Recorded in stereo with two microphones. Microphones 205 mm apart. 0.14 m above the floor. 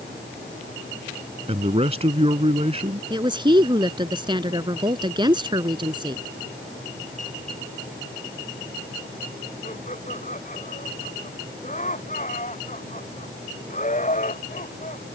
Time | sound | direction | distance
1.5 | a man speaking | 30° right (ahead or behind) | ?
3.1 | a woman speaking | 25° right (ahead or behind) | ?
9.7 | laughter | 40° left (ahead or behind) | ?